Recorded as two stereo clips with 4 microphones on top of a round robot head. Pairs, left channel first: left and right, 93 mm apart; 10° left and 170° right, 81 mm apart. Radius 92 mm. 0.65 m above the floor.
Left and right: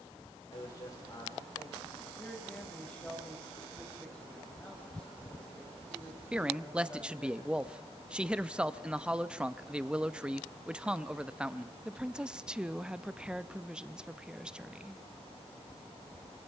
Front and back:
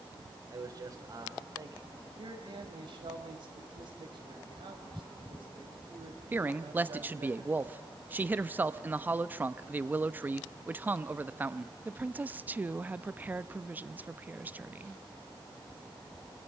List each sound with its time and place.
0.5 s a man speaking: 145° left, 2.5 m
2.2 s a man speaking: 170° left, 4.5 m
6.3 s a man speaking: 150° right, 0.6 m
11.8 s a woman speaking: 155° right, 0.6 m